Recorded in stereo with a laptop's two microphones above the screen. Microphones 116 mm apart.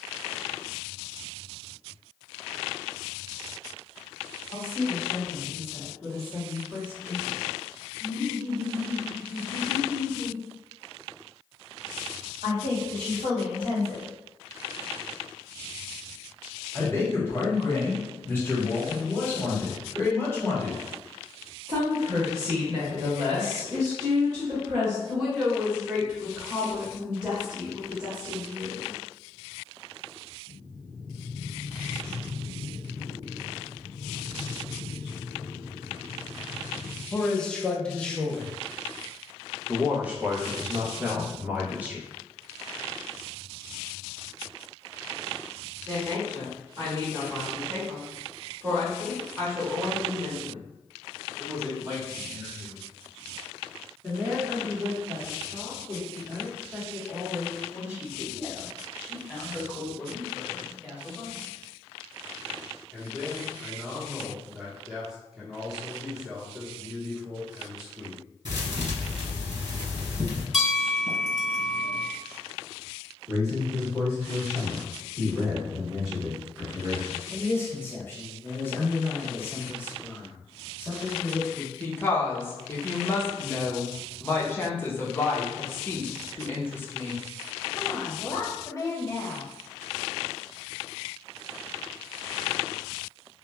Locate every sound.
4.5 s a woman speaking: 50° left (ahead or behind), 1.3 m; by 7.5 s 30° right (ahead or behind), 1.3 m
8.0 s laughter: 15° right (ahead or behind), 0.8 m
12.4 s a woman speaking: 50° right (ahead or behind), 1.8 m
16.7 s a man speaking: 20° left (ahead or behind), 1.1 m
21.7 s a woman speaking: 35° right (ahead or behind), 0.6 m
25.1 s a woman speaking: 10° right (ahead or behind), 1.1 m
30.5 s breathing: 65° left (ahead or behind), 0.8 m
37.1 s a man speaking: 10° left (ahead or behind), 0.6 m
39.7 s a man speaking: 15° right (ahead or behind), 0.5 m
45.9 s a woman speaking: 40° right (ahead or behind), 1.7 m
51.4 s a man speaking: 25° right (ahead or behind), 1.0 m
54.0 s a woman speaking: 10° right (ahead or behind), 1.1 m
57.7 s a man speaking: 10° right (ahead or behind), 1.6 m
62.9 s a man speaking: 5° right (ahead or behind), 1.0 m
68.5 s a thud: 40° right (ahead or behind), 1.9 m
70.5 s a bell: 5° right (ahead or behind), 1.9 m
73.3 s a man speaking: 10° right (ahead or behind), 0.9 m
77.3 s a man speaking: 20° left (ahead or behind), 0.7 m
81.8 s a woman speaking: 20° left (ahead or behind), 0.7 m
87.7 s a woman speaking: 30° left (ahead or behind), 0.8 m